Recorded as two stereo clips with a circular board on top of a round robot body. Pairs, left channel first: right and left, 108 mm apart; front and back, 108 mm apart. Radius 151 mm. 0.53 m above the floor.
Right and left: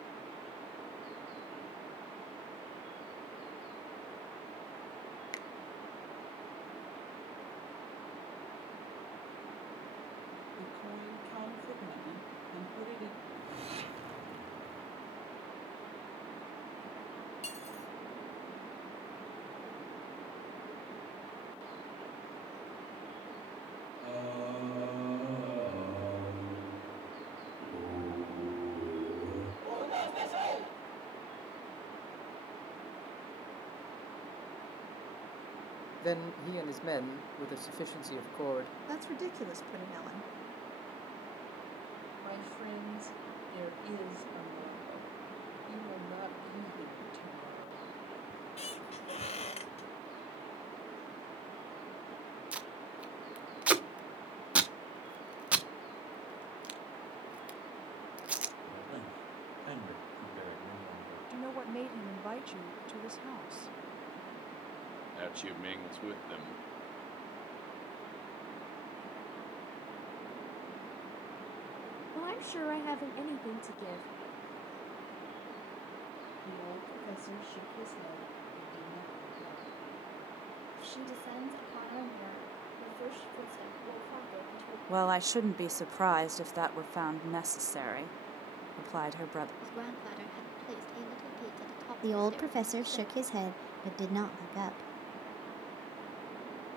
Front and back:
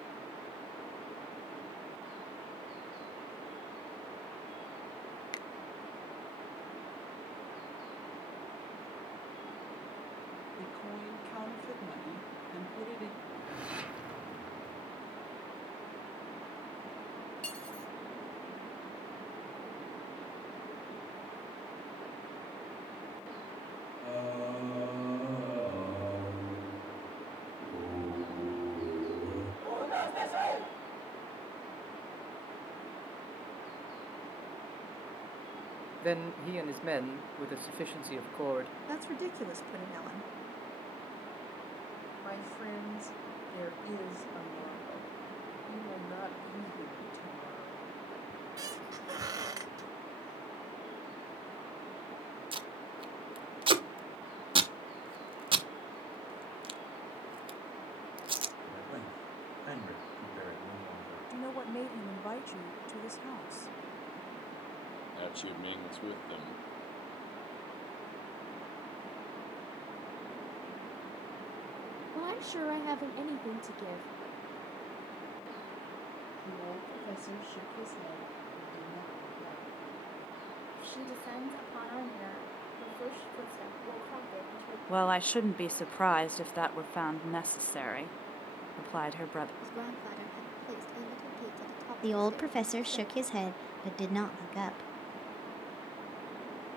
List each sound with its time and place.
5.3 s a finger snap: 45° right, 0.7 m
10.6 s a woman speaking: 95° left, 2 m
13.2 s a whoosh: 100° left, 2.0 m
17.4 s cutlery clinking: 80° right, 2.5 m
24.0 s singing: 115° left, 5.5 m
29.6 s a shout: 110° left, 4 m
36.0 s a man speaking: 110° right, 0.8 m
38.9 s a woman speaking: 130° left, 0.9 m
42.2 s a woman speaking: 70° left, 2.5 m
48.3 s a squeak: 120° right, 0.6 m
52.5 s tape being pulled: 165° left, 1.5 m
58.7 s a man speaking: 120° left, 4.5 m
61.3 s a woman speaking: 20° left, 0.6 m
65.2 s a man speaking: 10° left, 1.0 m
72.2 s a woman speaking: 145° right, 1.1 m
76.5 s a woman speaking: 65° right, 3.5 m
80.7 s a woman speaking: 105° left, 3.5 m
84.9 s a woman speaking: 65° left, 0.7 m
89.6 s a woman speaking: 165° left, 1.2 m
92.0 s a woman speaking: 80° left, 0.7 m